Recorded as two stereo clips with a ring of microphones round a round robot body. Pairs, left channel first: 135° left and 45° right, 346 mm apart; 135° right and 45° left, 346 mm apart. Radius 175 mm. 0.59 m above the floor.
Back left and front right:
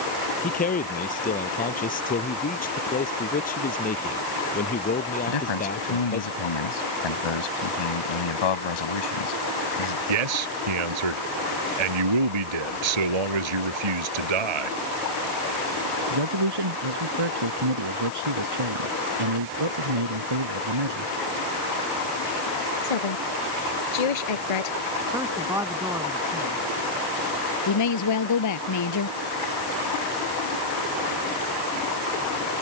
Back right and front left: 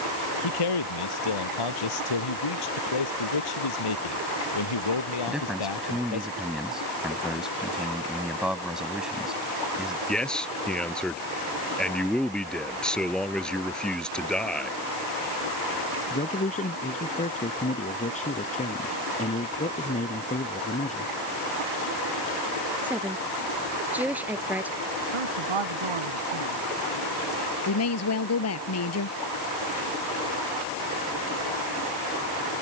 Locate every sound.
0.4 s a man speaking: 160° right
5.3 s a man speaking: 135° left
10.1 s a man speaking: 45° right
16.1 s a man speaking: 65° right
22.8 s a woman speaking: 130° left
25.1 s a man speaking: 35° left
27.7 s a woman speaking: 175° left